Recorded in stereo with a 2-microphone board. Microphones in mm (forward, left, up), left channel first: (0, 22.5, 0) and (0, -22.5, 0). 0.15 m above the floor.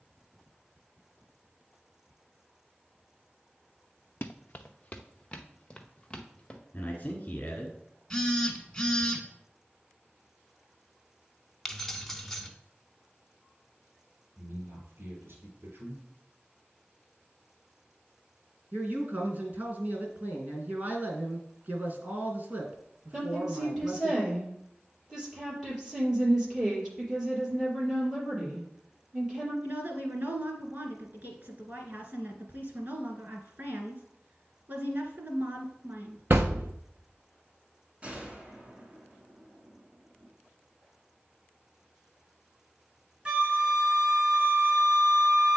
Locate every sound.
4.2 s running footsteps: 50° left (ahead or behind), 0.6 m; by 6.6 s 15° left (ahead or behind), 1.8 m
6.7 s a man speaking: 30° left (ahead or behind), 1.4 m
8.1 s a phone buzzing: 15° left (ahead or behind), 1.3 m
11.7 s keys jangling: 5° left (ahead or behind), 0.7 m
14.4 s a man speaking: 60° right (ahead or behind), 2 m
18.7 s a man speaking: 40° right (ahead or behind), 2 m
23.1 s a woman speaking: 10° right (ahead or behind), 4 m
29.6 s a woman speaking: 45° right (ahead or behind), 1.9 m
36.3 s a thud: 55° right (ahead or behind), 0.8 m
38.0 s a gunshot: 30° right (ahead or behind), 1.5 m
43.2 s a flute: 25° right (ahead or behind), 1.0 m